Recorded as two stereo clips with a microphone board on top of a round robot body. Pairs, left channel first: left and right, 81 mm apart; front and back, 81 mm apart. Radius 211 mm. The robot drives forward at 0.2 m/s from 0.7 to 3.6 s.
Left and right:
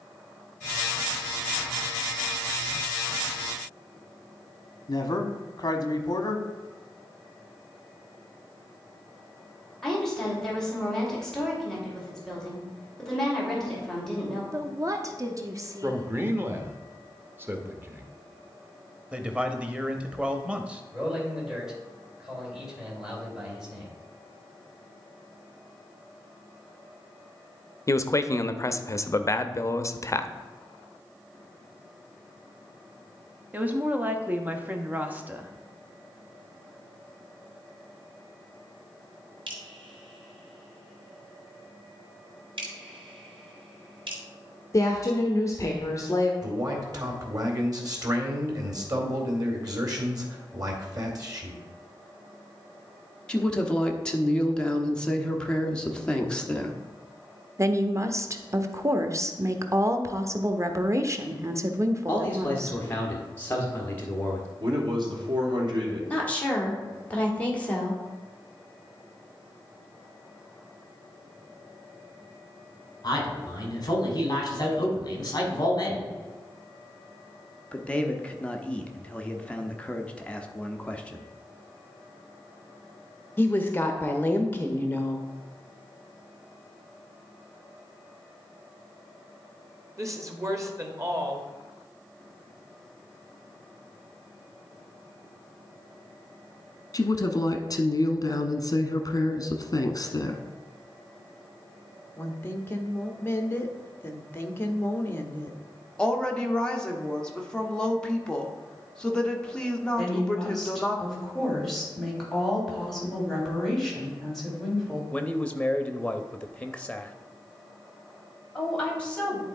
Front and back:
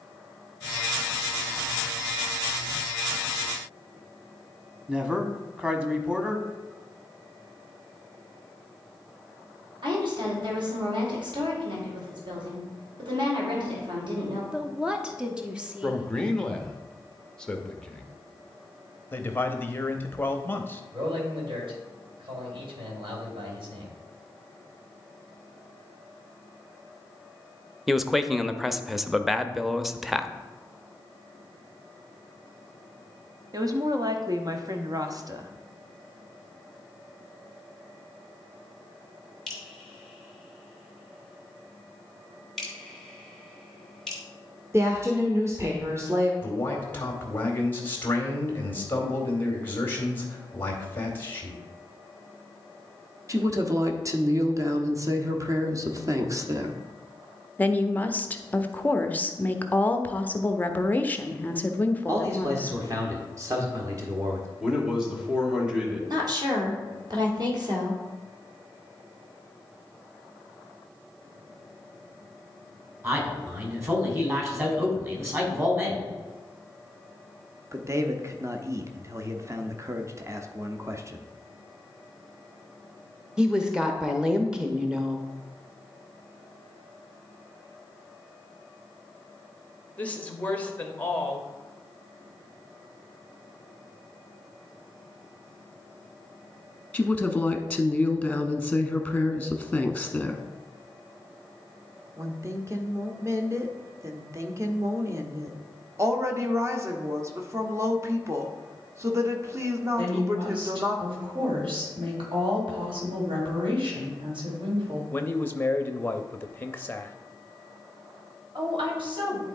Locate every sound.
4.9 s a man speaking: 110° left, 1.4 m
9.8 s a woman speaking: 175° left, 2.5 m
14.5 s a woman speaking: 105° right, 1.4 m
15.8 s a man speaking: 70° right, 1.3 m
19.1 s a man speaking: 30° right, 1.2 m
20.9 s a man speaking: 175° right, 3 m
27.9 s a man speaking: 95° left, 0.8 m
33.5 s a woman speaking: 155° right, 1.2 m
39.5 s dripping: 85° right, 2 m
44.7 s a woman speaking: 135° left, 1.2 m
46.4 s a man speaking: 60° right, 2.5 m
53.3 s a woman speaking: 165° left, 1.3 m
57.6 s a woman speaking: 60° right, 1.0 m
62.1 s a man speaking: 150° left, 1.5 m
64.6 s a man speaking: 100° right, 2.5 m
66.1 s a woman speaking: 160° left, 2.5 m
73.0 s a man speaking: 130° left, 3 m
77.7 s a man speaking: 160° left, 1.0 m
83.4 s a woman speaking: 115° left, 1.1 m
90.0 s a woman speaking: 60° right, 1.6 m
96.9 s a woman speaking: 80° left, 1.1 m
102.2 s a woman speaking: 145° left, 1.3 m
106.0 s a woman speaking: 160° left, 1.4 m
110.0 s a woman speaking: 175° left, 3.5 m
115.1 s a man speaking: 35° left, 0.9 m
118.5 s a woman speaking: 165° left, 3 m